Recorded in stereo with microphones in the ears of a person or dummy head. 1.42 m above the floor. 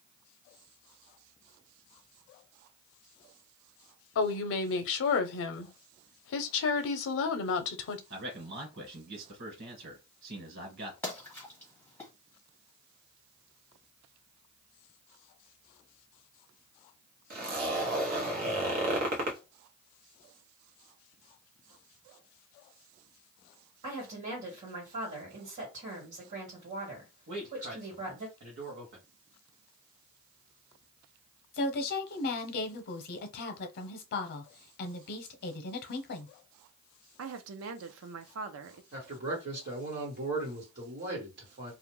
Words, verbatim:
Oh, you may make sure of him. His charities alone amount to twenty... I reckon my question gets the first answer, seeing as I've got... I have demanded from my father, in set terms, a grant of water, Wait, which can be brought... And a door open. So the Shaggy Man gave the Woozy a tablet from his bottle, and the beast ate it in a twinkling. I have demanded from my father... After breakfast, I went on board and was delighted to find...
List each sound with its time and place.
4.2 s a woman speaking: 80° left, 0.7 m
8.1 s a man speaking: 50° right (ahead or behind), 1.4 m
11.0 s a splash: 5° left (ahead or behind), 1.3 m
17.3 s a zipper: 60° right (ahead or behind), 0.9 m
23.8 s a woman speaking: 60° right (ahead or behind), 1.6 m
27.3 s a man speaking: 60° right (ahead or behind), 0.8 m
31.5 s a woman speaking: 70° left (ahead or behind), 0.8 m
37.2 s a woman speaking: 85° right, 0.5 m
38.9 s a man speaking: 60° right (ahead or behind), 1.4 m